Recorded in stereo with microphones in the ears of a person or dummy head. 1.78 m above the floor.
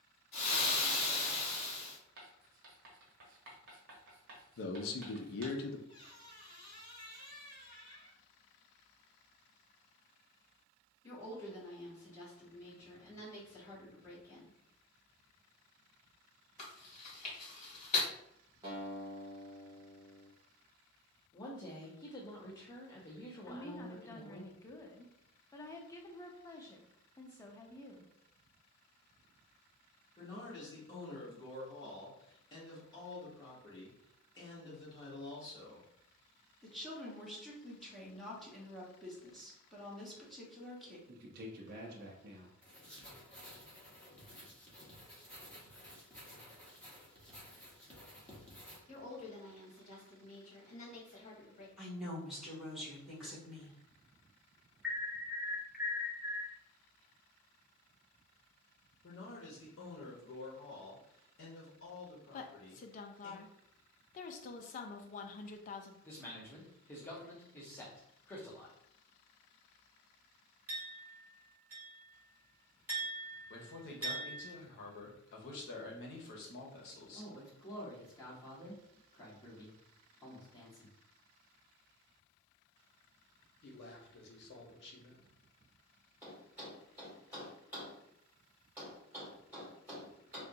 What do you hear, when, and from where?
0.3 s frying: 40° left (ahead or behind), 1.3 m
2.2 s writing: 65° right (ahead or behind), 0.9 m
4.6 s a man speaking: 65° left (ahead or behind), 0.5 m
5.9 s a squeak: 25° left (ahead or behind), 1.4 m
11.0 s a woman speaking: 15° left (ahead or behind), 1.8 m
16.6 s chewing: 40° left (ahead or behind), 2.0 m
18.6 s a guitar: 25° right (ahead or behind), 1.4 m
21.3 s a woman speaking: 20° left (ahead or behind), 0.5 m
23.5 s a woman speaking: 20° left (ahead or behind), 0.5 m
30.2 s a man speaking: 25° left (ahead or behind), 1.5 m
36.6 s a woman speaking: centre (ahead or behind), 1.2 m
41.1 s a man speaking: 60° right (ahead or behind), 0.7 m
42.6 s writing: 10° left (ahead or behind), 1.3 m
48.9 s a woman speaking: 40° left (ahead or behind), 1.7 m
51.8 s a woman speaking: 5° right (ahead or behind), 1.4 m
54.8 s an alarm: centre (ahead or behind), 0.7 m
59.0 s a man speaking: 60° left (ahead or behind), 0.9 m
62.3 s a woman speaking: 45° left (ahead or behind), 0.6 m
66.0 s a man speaking: 15° left (ahead or behind), 0.6 m
70.7 s a clink: 10° right (ahead or behind), 1.6 m
73.5 s a man speaking: 55° left (ahead or behind), 0.9 m
77.2 s a man speaking: 25° left (ahead or behind), 1.5 m
83.6 s a man speaking: 60° left (ahead or behind), 0.9 m
86.2 s a thud: 10° right (ahead or behind), 1.8 m